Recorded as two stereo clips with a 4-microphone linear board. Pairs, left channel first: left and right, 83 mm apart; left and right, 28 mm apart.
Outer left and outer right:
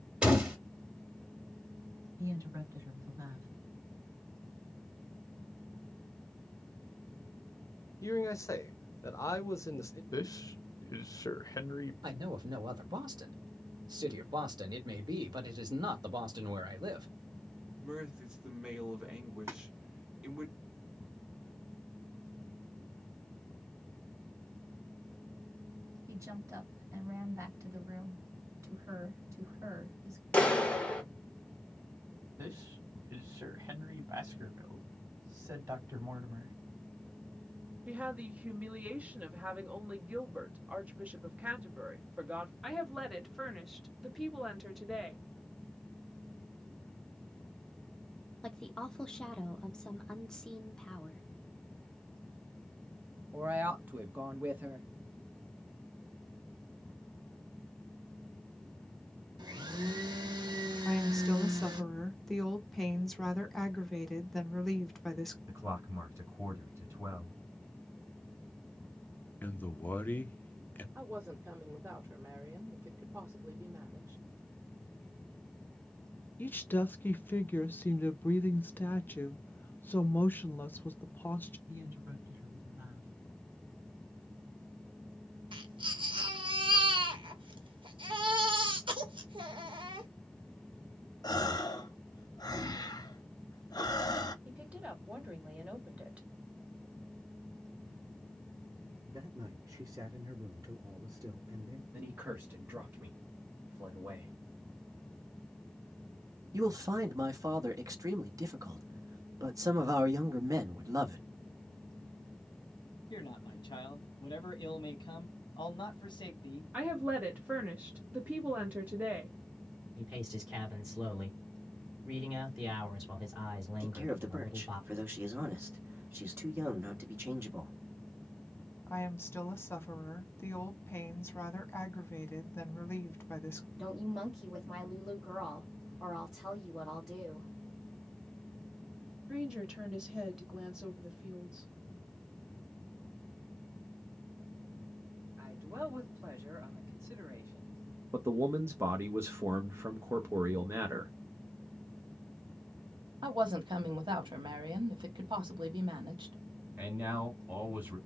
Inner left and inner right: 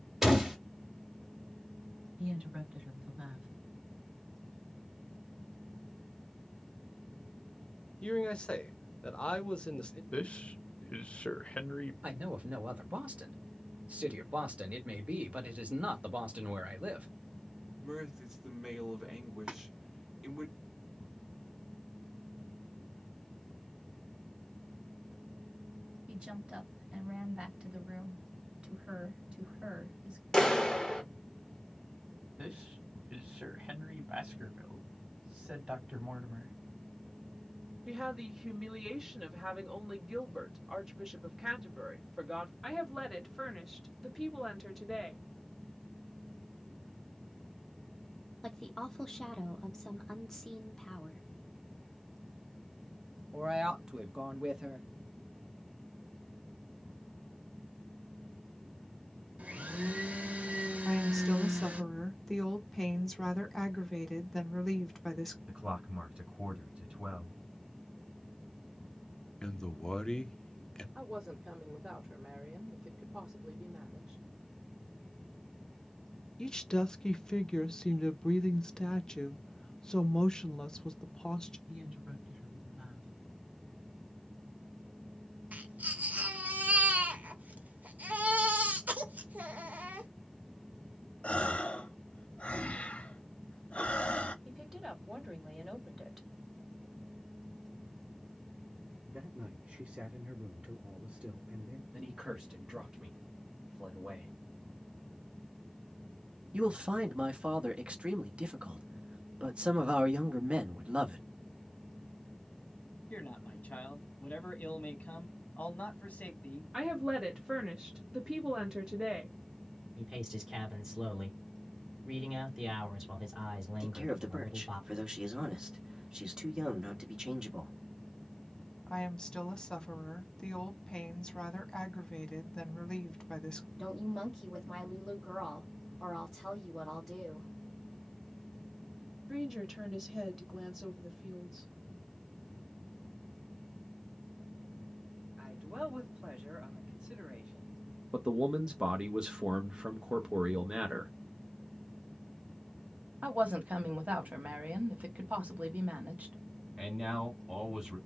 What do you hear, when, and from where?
0.2 s a door slam: 15° right (ahead or behind), 1.6 m
2.2 s a woman speaking: 40° right (ahead or behind), 2 m
8.0 s a man speaking: 35° left (ahead or behind), 0.6 m
10.1 s a man speaking: 45° left (ahead or behind), 0.6 m
12.0 s a man speaking: 55° right (ahead or behind), 1.1 m
17.8 s a man speaking: 10° right (ahead or behind), 1.2 m
19.5 s a splash: 35° right (ahead or behind), 1.6 m
26.1 s a woman speaking: 40° right (ahead or behind), 2 m
30.3 s a clap: 15° left (ahead or behind), 1.0 m
32.4 s a man speaking: 30° right (ahead or behind), 2 m
37.9 s a woman speaking: 20° right (ahead or behind), 1.0 m
42.6 s a woman speaking: centre (ahead or behind), 1.0 m
48.4 s a woman speaking: 10° left (ahead or behind), 0.6 m
53.3 s a woman speaking: 20° right (ahead or behind), 0.7 m
59.4 s a blender: 55° right (ahead or behind), 0.8 m
60.8 s a woman speaking: centre (ahead or behind), 0.8 m
65.5 s a man speaking: 35° right (ahead or behind), 2 m
69.4 s a man speaking: 20° left (ahead or behind), 0.5 m
71.0 s a woman speaking: 25° right (ahead or behind), 1.8 m
76.4 s a woman speaking: 25° left (ahead or behind), 0.6 m
81.7 s a woman speaking: 30° right (ahead or behind), 2.0 m
85.5 s a baby crying: 80° right, 0.9 m
91.2 s a gasp: 50° left (ahead or behind), 0.6 m
94.5 s a woman speaking: 15° right (ahead or behind), 1.7 m
99.1 s a man speaking: 40° right (ahead or behind), 2.0 m
101.9 s a man speaking: 25° right (ahead or behind), 1.4 m
106.5 s a man speaking: 45° right (ahead or behind), 0.8 m
113.1 s a man speaking: 55° left (ahead or behind), 0.7 m
116.7 s a woman speaking: 20° right (ahead or behind), 0.9 m
120.0 s a man speaking: 10° right (ahead or behind), 1.7 m
123.8 s a man speaking: 30° right (ahead or behind), 1.4 m
128.9 s a woman speaking: 30° left (ahead or behind), 0.9 m
133.8 s a woman speaking: 5° right (ahead or behind), 1.1 m
139.3 s a woman speaking: 10° right (ahead or behind), 1.7 m
145.4 s a man speaking: 30° right (ahead or behind), 1.4 m
148.1 s a man speaking: 30° right (ahead or behind), 0.6 m
153.2 s a woman speaking: 70° right (ahead or behind), 1.2 m
156.8 s a man speaking: 25° right (ahead or behind), 1.8 m